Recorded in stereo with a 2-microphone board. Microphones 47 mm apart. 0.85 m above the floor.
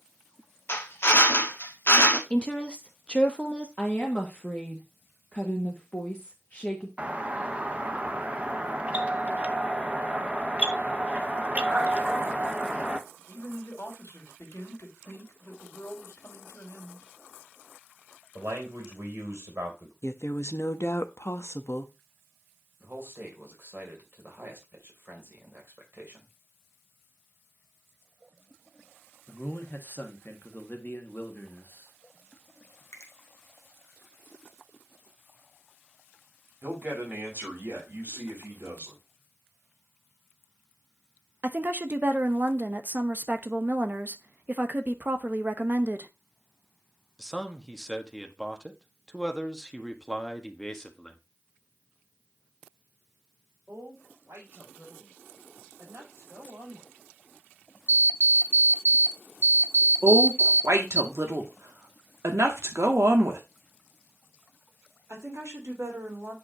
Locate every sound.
0.7 s a drill: 55° left (ahead or behind), 1.3 m
2.3 s a woman speaking: 25° left (ahead or behind), 0.8 m
3.8 s a woman speaking: 30° left (ahead or behind), 1.6 m
7.0 s a doorbell: 30° right (ahead or behind), 0.8 m
13.3 s a man speaking: 65° left (ahead or behind), 2.5 m
18.4 s a man speaking: 65° right (ahead or behind), 3 m
20.0 s a woman speaking: 70° left (ahead or behind), 0.9 m
22.8 s a man speaking: 45° right (ahead or behind), 3 m
29.3 s a man speaking: 45° left (ahead or behind), 1.5 m
32.9 s a finger snap: 75° left (ahead or behind), 1.5 m
36.6 s a man speaking: 50° right (ahead or behind), 5.5 m
41.4 s a woman speaking: 40° right (ahead or behind), 0.8 m
47.2 s a man speaking: 10° left (ahead or behind), 1.3 m
53.7 s a woman speaking: 55° right (ahead or behind), 5 m
57.9 s an alarm clock: 60° right (ahead or behind), 0.6 m
60.0 s a woman speaking: 70° right (ahead or behind), 2.0 m
65.1 s a woman speaking: 75° right (ahead or behind), 3.5 m